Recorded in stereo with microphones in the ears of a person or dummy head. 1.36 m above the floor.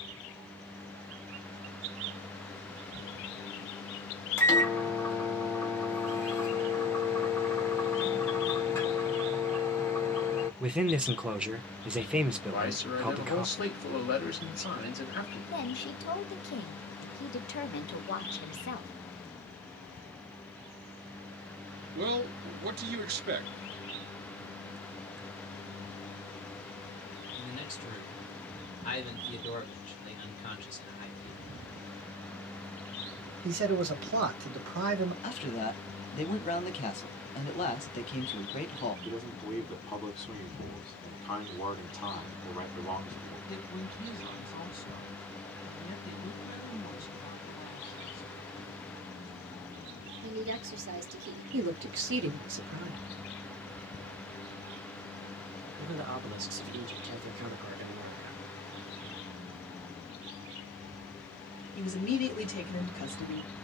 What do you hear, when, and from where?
4.4 s a microwave: 15° left (ahead or behind), 0.6 m
10.6 s a man speaking: 5° right (ahead or behind), 0.6 m
12.5 s a man speaking: 60° left (ahead or behind), 1.1 m
15.5 s a woman speaking: 55° left (ahead or behind), 0.6 m
21.9 s a man speaking: 50° right (ahead or behind), 0.7 m
27.4 s a man speaking: 40° left (ahead or behind), 1.3 m
33.4 s a man speaking: 75° right (ahead or behind), 1.2 m
35.2 s a man speaking: 40° left (ahead or behind), 0.8 m
39.0 s a man speaking: 15° left (ahead or behind), 1.2 m
43.5 s a woman speaking: 25° left (ahead or behind), 1.5 m
50.2 s a woman speaking: 70° right (ahead or behind), 0.8 m
51.5 s a woman speaking: 60° right (ahead or behind), 0.8 m
55.8 s a man speaking: 65° right (ahead or behind), 1.2 m
61.8 s a woman speaking: 45° left (ahead or behind), 1.2 m